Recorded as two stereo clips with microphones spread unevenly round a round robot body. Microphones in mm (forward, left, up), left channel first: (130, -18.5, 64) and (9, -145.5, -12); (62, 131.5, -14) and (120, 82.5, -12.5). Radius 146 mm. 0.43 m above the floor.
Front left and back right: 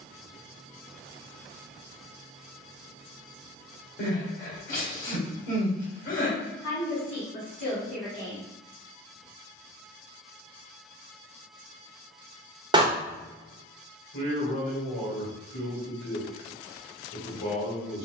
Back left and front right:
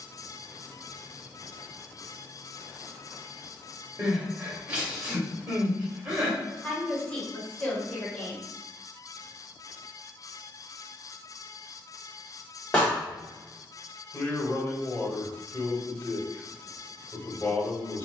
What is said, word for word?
Hide and go seek was still his favorite game. Clear running water filled the ditch, but the bottom was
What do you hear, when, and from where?
4.0 s crying: 35° left, 1.7 m
6.6 s a woman speaking: 65° left, 2.0 m
12.7 s a door slam: 150° right, 0.7 m
14.1 s a man speaking: 80° left, 1.7 m